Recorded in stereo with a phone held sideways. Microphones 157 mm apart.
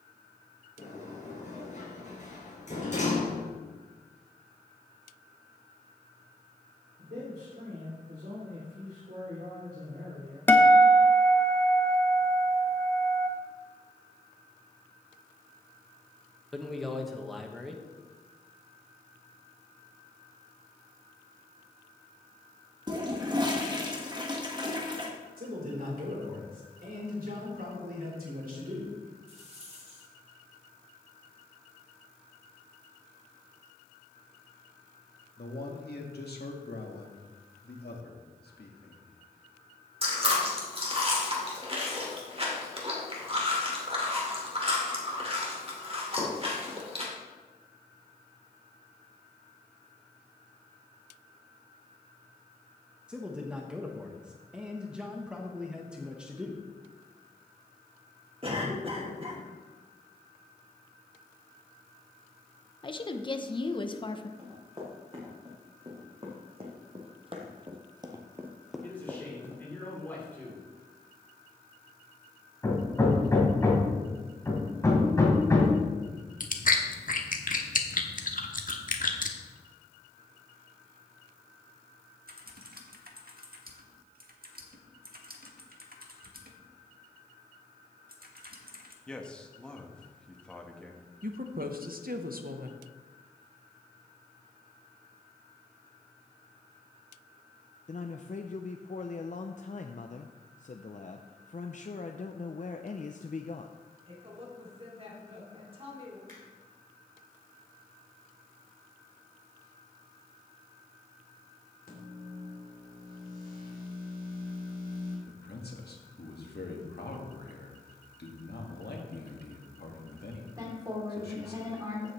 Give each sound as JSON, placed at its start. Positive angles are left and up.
{"t": 0.8, "sound": "a sliding door", "side_deg": 45, "distance_m": 3.5}
{"t": 7.0, "sound": "a man speaking", "side_deg": -90, "distance_m": 2.5}
{"t": 10.5, "sound": "a guitar", "side_deg": 15, "distance_m": 0.7}
{"t": 16.5, "sound": "a man speaking", "side_deg": 0, "distance_m": 1.3}
{"t": 22.9, "sound": "a toilet flushing", "side_deg": -30, "distance_m": 1.5}
{"t": 25.4, "sound": "a man speaking", "side_deg": -65, "distance_m": 4.0}
{"t": 29.3, "sound": "a rattle", "side_deg": -45, "distance_m": 4.0}
{"t": 35.4, "sound": "a man speaking", "side_deg": 85, "distance_m": 1.8}
{"t": 40.0, "sound": "chewing", "side_deg": -35, "distance_m": 2.5}
{"t": 46.2, "sound": "a pop", "side_deg": -40, "distance_m": 4.5}
{"t": 53.1, "sound": "a man speaking", "side_deg": -5, "distance_m": 1.1}
{"t": 58.4, "sound": "a cough", "side_deg": -35, "distance_m": 2.0}
{"t": 62.8, "sound": "a woman speaking", "side_deg": 30, "distance_m": 0.8}
{"t": 64.4, "sound": "running footsteps", "side_deg": -35, "distance_m": 5.5}
{"t": 68.8, "sound": "a man speaking", "side_deg": 10, "distance_m": 3.0}
{"t": 72.6, "sound": "hammering", "side_deg": 20, "distance_m": 2.0}
{"t": 76.4, "sound": "chewing", "side_deg": 60, "distance_m": 1.0}
{"t": 82.3, "sound": "typing on a keyboard", "side_deg": -65, "distance_m": 1.3}
{"t": 89.1, "sound": "a man speaking", "side_deg": 5, "distance_m": 1.3}
{"t": 91.2, "sound": "a woman speaking", "side_deg": -65, "distance_m": 1.0}
{"t": 97.9, "sound": "a man speaking", "side_deg": 50, "distance_m": 0.5}
{"t": 104.1, "sound": "a woman speaking", "side_deg": -40, "distance_m": 2.5}
{"t": 106.3, "sound": "a finger snap", "side_deg": -60, "distance_m": 3.5}
{"t": 111.9, "sound": "a microwave", "side_deg": 60, "distance_m": 3.0}
{"t": 115.3, "sound": "a man speaking", "side_deg": 80, "distance_m": 1.8}
{"t": 120.6, "sound": "a woman speaking", "side_deg": -25, "distance_m": 3.0}